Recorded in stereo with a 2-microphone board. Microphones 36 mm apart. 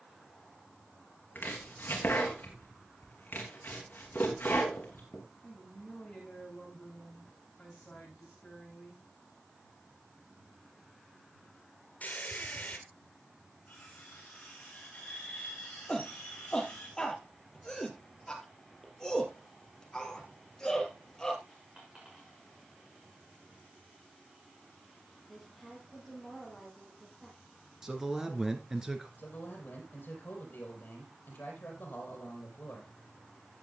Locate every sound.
1.4 s chopping: 60° left (ahead or behind), 2.5 m
5.4 s a woman speaking: 20° left (ahead or behind), 9 m
12.0 s a squeak: 45° left (ahead or behind), 1.6 m
13.7 s cutlery clinking: 45° left (ahead or behind), 5.5 m
15.9 s a shout: 20° left (ahead or behind), 2.5 m
21.5 s a dropped coin: 15° right (ahead or behind), 6.5 m
25.3 s a woman speaking: 5° left (ahead or behind), 4.5 m
27.8 s a man speaking: 15° right (ahead or behind), 1.6 m
29.2 s a man speaking: 60° left (ahead or behind), 4.5 m